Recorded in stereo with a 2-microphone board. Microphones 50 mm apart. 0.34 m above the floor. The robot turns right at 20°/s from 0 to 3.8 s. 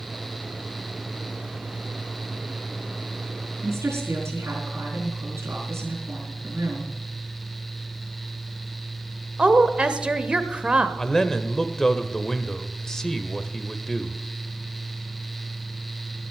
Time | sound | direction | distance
3.6 | a woman speaking | 75° right (ahead or behind) | 4 m
9.4 | a woman speaking | 25° right (ahead or behind) | 0.9 m
11.0 | a man speaking | 15° left (ahead or behind) | 0.9 m